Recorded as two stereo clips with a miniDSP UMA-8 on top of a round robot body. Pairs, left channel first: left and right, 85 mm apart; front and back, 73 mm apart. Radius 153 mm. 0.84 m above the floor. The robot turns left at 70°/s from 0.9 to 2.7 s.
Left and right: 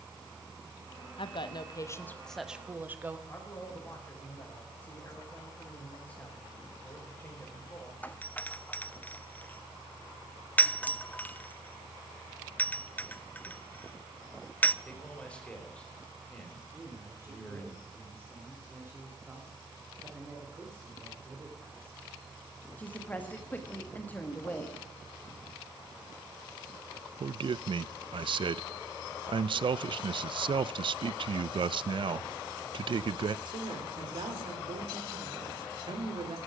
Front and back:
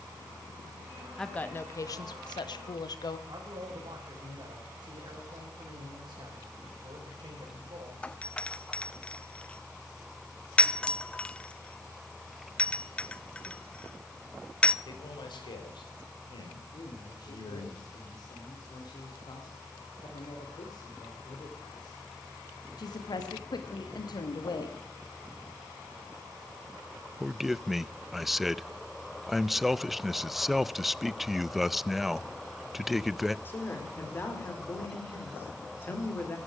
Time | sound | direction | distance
1.2 | a woman speaking | 85° left | 1.4 m
3.3 | a man speaking | 155° left | 4.5 m
8.0 | a doorbell | 50° left | 0.7 m
14.8 | a man speaking | 15° left | 4.5 m
16.7 | a man speaking | 25° right | 3 m
22.8 | a woman speaking | 20° left | 1.7 m
27.2 | a man speaking | 90° right | 0.5 m
33.5 | a man speaking | 60° right | 4 m